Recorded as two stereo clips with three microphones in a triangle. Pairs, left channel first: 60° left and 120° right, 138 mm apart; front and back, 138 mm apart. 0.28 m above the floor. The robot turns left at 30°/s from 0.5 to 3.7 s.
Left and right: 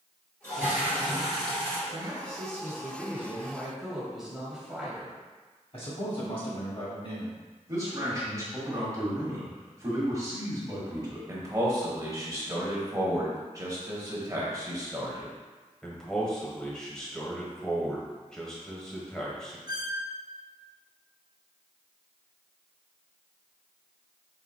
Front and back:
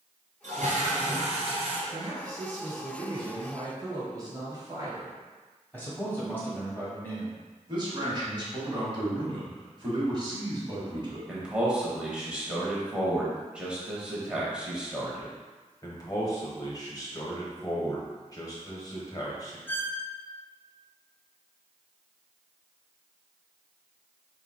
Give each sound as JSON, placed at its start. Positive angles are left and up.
{"t": 0.4, "sound": "a toilet flushing", "azimuth_deg": 170, "distance_m": 1.4}
{"t": 1.9, "sound": "a woman speaking", "azimuth_deg": -150, "distance_m": 1.4}
{"t": 5.7, "sound": "a man speaking", "azimuth_deg": 75, "distance_m": 1.7}
{"t": 7.7, "sound": "a man speaking", "azimuth_deg": -165, "distance_m": 1.4}
{"t": 11.3, "sound": "a man speaking", "azimuth_deg": -105, "distance_m": 1.0}
{"t": 15.8, "sound": "a man speaking", "azimuth_deg": -20, "distance_m": 1.0}
{"t": 19.7, "sound": "a squeak", "azimuth_deg": -65, "distance_m": 0.5}